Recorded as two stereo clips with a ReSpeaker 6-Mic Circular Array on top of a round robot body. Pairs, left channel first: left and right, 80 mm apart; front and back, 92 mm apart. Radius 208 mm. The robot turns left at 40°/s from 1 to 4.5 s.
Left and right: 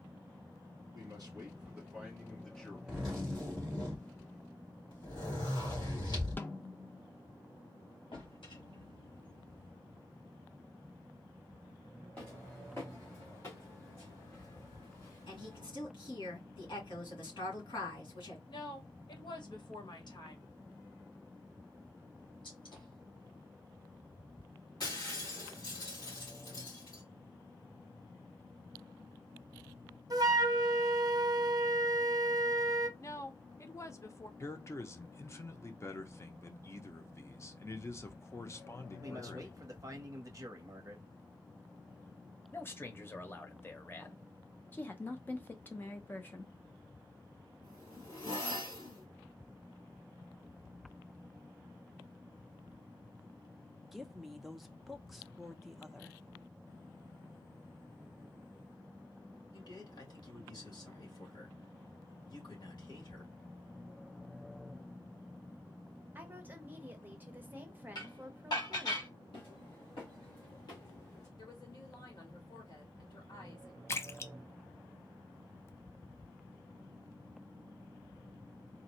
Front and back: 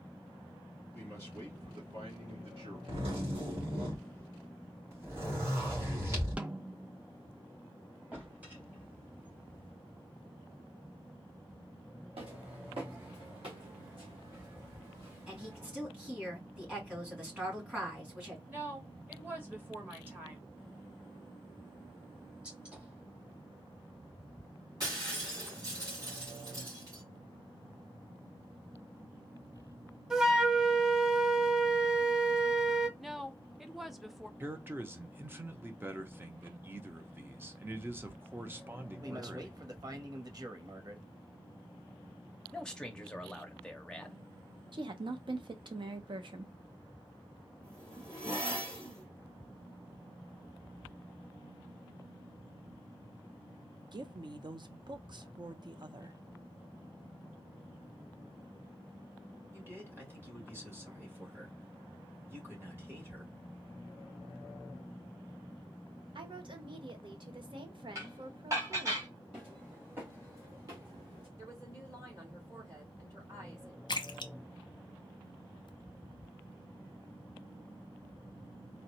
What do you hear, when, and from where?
0.9 s a man speaking: 115° right, 2.5 m; by 2.8 s 170° left, 2.5 m
2.9 s a zipper: 175° right, 2.5 m; by 6.4 s 125° left, 2.5 m
6.4 s a snare drum: 120° left, 0.7 m
8.1 s a drawer: 105° left, 1.8 m
12.2 s footsteps: 165° left, 1.5 m; by 15.7 s 130° left, 3 m
15.3 s a woman speaking: 105° left, 2.5 m
18.5 s a woman speaking: 110° left, 1.5 m
22.4 s a gunshot: 100° left, 1.8 m
24.8 s breaking glass: 130° left, 3 m
30.1 s a flute: 100° right, 0.8 m
33.0 s a woman speaking: 95° left, 0.7 m
34.4 s a man speaking: 125° left, 0.9 m
39.0 s a man speaking: 135° right, 0.9 m
42.5 s a man speaking: 75° left, 1.0 m
44.7 s a woman speaking: 155° left, 0.7 m
47.6 s a zipper: 120° left, 3 m
53.9 s a woman speaking: 175° right, 0.8 m
59.5 s a man speaking: 120° left, 1.9 m
66.2 s a woman speaking: 155° right, 1.0 m
68.0 s dishes clattering: 120° left, 1.6 m
69.3 s footsteps: 100° left, 2.5 m; by 71.3 s 150° left, 1.5 m
71.4 s a woman speaking: 125° left, 2.5 m
73.9 s a splash: 35° left, 0.6 m